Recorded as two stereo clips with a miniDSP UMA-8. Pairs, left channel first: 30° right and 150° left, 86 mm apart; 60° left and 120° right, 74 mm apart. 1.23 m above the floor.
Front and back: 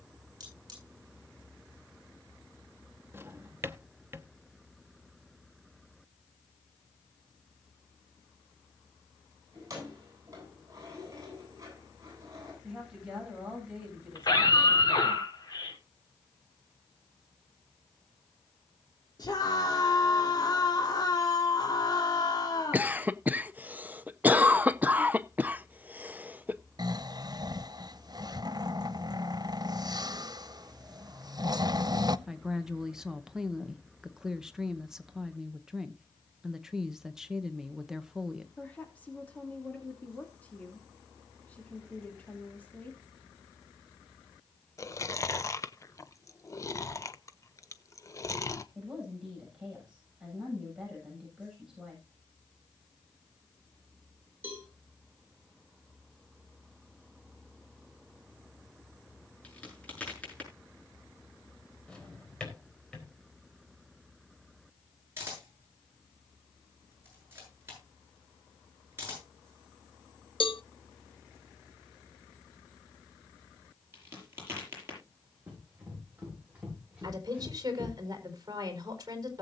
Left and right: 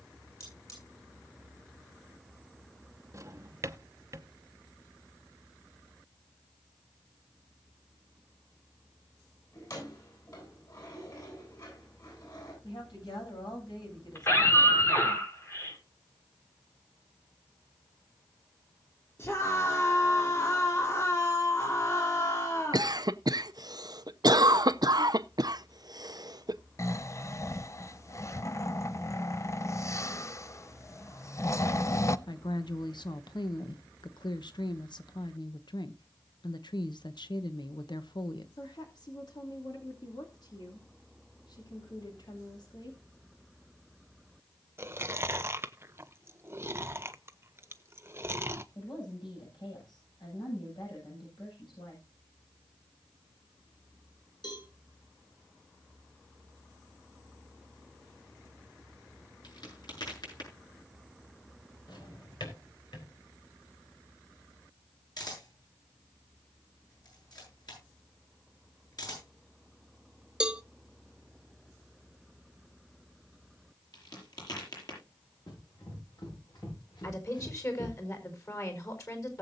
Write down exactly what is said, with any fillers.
You have to gather all day to get a shot. I gradually saw plainly the clear stream that supplied me with drink, and the trees that shaded me with their foliage. Perhaps you will tell me what it would be worth to you, she concluded tremulously. It was indeed a chaos, as none knew better than did Bertrand's wife. Add a pinch of sugar and let them fry in hot rendered butter.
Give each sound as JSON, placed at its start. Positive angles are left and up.
{"t": 0.4, "sound": "cutlery clinking", "azimuth_deg": 105, "distance_m": 8.5}
{"t": 3.1, "sound": "a drawer", "azimuth_deg": -155, "distance_m": 0.8}
{"t": 9.5, "sound": "keys jangling", "azimuth_deg": 100, "distance_m": 8.5}
{"t": 12.6, "sound": "a woman speaking", "azimuth_deg": 70, "distance_m": 8.5}
{"t": 14.2, "sound": "a scream", "azimuth_deg": 10, "distance_m": 5.0}
{"t": 19.2, "sound": "a scream", "azimuth_deg": 10, "distance_m": 2.5}
{"t": 22.7, "sound": "a cough", "azimuth_deg": -140, "distance_m": 0.6}
{"t": 26.8, "sound": "snoring", "azimuth_deg": 110, "distance_m": 0.5}
{"t": 32.3, "sound": "a woman speaking", "azimuth_deg": 65, "distance_m": 1.0}
{"t": 38.6, "sound": "a woman speaking", "azimuth_deg": 40, "distance_m": 3.0}
{"t": 44.8, "sound": "chewing", "azimuth_deg": -70, "distance_m": 0.8}
{"t": 48.8, "sound": "a woman speaking", "azimuth_deg": 70, "distance_m": 7.0}
{"t": 54.4, "sound": "a cowbell", "azimuth_deg": 85, "distance_m": 6.0}
{"t": 59.4, "sound": "a crack", "azimuth_deg": 45, "distance_m": 6.5}
{"t": 61.9, "sound": "a drawer", "azimuth_deg": 50, "distance_m": 4.0}
{"t": 65.2, "sound": "a camera shutter", "azimuth_deg": 90, "distance_m": 8.0}
{"t": 70.4, "sound": "a cowbell", "azimuth_deg": -40, "distance_m": 0.6}
{"t": 73.9, "sound": "a crack", "azimuth_deg": 90, "distance_m": 7.5}
{"t": 75.5, "sound": "running footsteps", "azimuth_deg": 80, "distance_m": 9.0}
{"t": 77.0, "sound": "a woman speaking", "azimuth_deg": 105, "distance_m": 4.5}